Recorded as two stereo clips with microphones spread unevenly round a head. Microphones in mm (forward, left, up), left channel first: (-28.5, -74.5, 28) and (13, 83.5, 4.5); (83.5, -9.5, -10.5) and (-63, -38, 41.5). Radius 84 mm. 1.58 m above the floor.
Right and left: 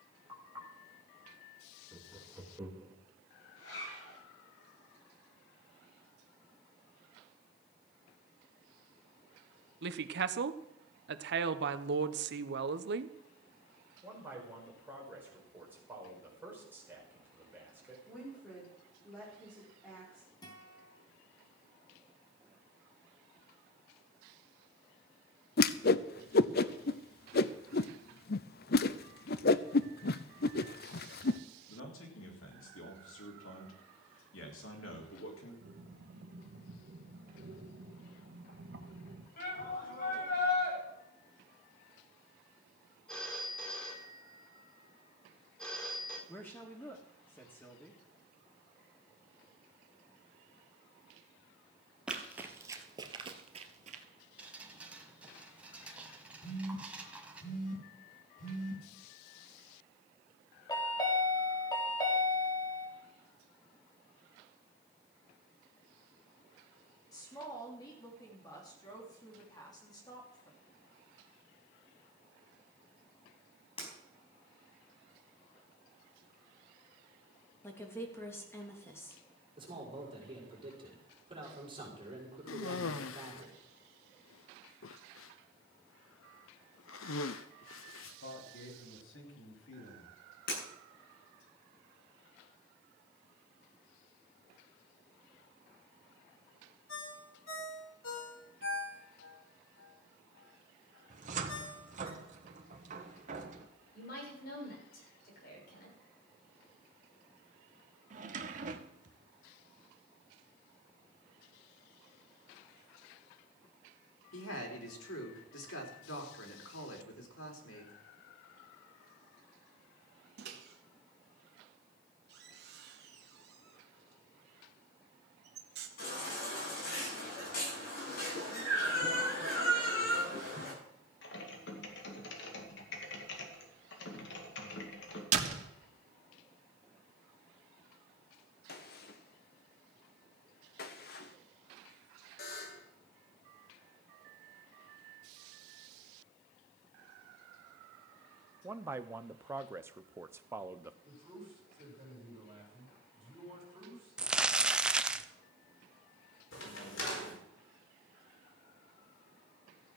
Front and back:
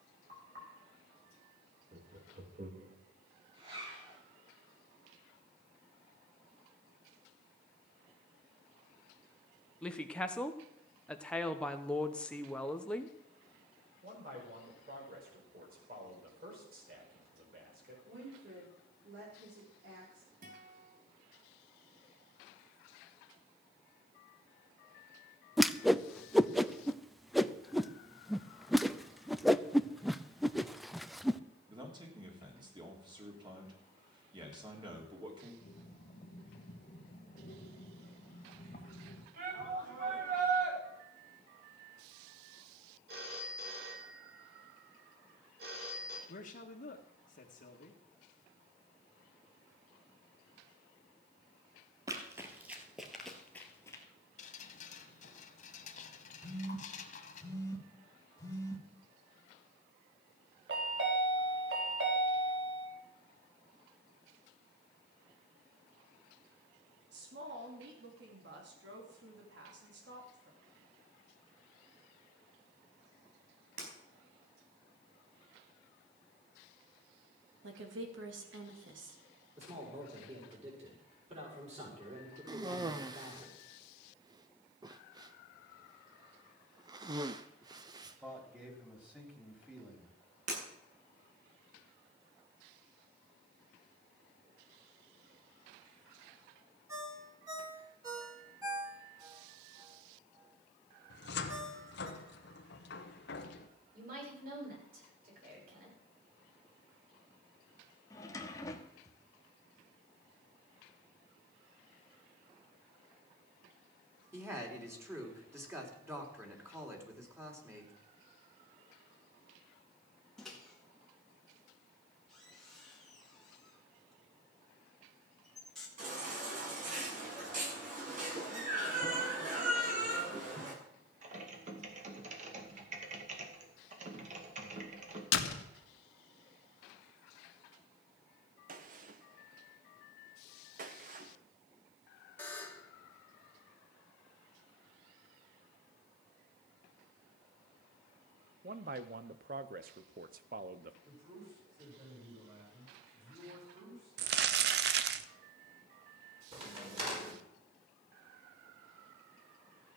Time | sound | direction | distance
0.3 | knocking | 145° left | 6.5 m
1.9 | laughter | 155° left | 1.9 m
3.6 | a zipper | 115° right | 8.5 m
9.8 | a woman speaking | 95° left | 1.0 m
14.0 | a man speaking | 155° left | 5 m
18.1 | a woman speaking | 170° left | 5 m
20.4 | a guitar | 165° right | 3.5 m
25.6 | a whoosh | 70° right | 0.6 m
31.7 | a man speaking | 110° right | 3.5 m
35.6 | breathing | 75° left | 2.0 m
39.4 | a shout | 140° right | 10 m
43.1 | a phone ringing | 175° left | 3 m
46.3 | a man speaking | 25° right | 1.7 m
52.1 | running footsteps | 165° left | 2.0 m
54.4 | dripping | 15° right | 1.5 m
56.4 | a phone buzzing | 65° right | 2.5 m
60.7 | a chime | 170° right | 3.5 m
67.1 | a woman speaking | 170° right | 3 m
73.8 | breaking glass | 160° right | 4.5 m
77.6 | a woman speaking | straight behind | 2.5 m
79.6 | a man speaking | 135° left | 6 m
82.5 | a cough | 105° right | 0.5 m
88.0 | a man speaking | 90° right | 3.5 m
90.5 | breaking glass | 135° right | 9 m
96.9 | a ringtone | 105° right | 3.5 m
101.1 | a cupboard door | 25° left | 1.5 m
103.9 | a woman speaking | 140° right | 7 m
108.1 | a drawer | 100° left | 1.2 m
114.3 | a woman speaking | 95° right | 3.5 m
120.4 | a microwave | 105° left | 1.9 m
126.0 | a baby crying | 140° right | 9.5 m
131.2 | typing on a keyboard | 125° right | 2.5 m
135.3 | a door slam | 25° left | 1.6 m
138.7 | a gunshot | 135° right | 1.2 m
142.4 | a buzzer | 70° right | 2 m
148.6 | a man speaking | 150° left | 0.6 m
151.0 | a man speaking | 135° left | 6.5 m
154.2 | crumpling | 160° left | 0.6 m
156.5 | a crack | 115° right | 5 m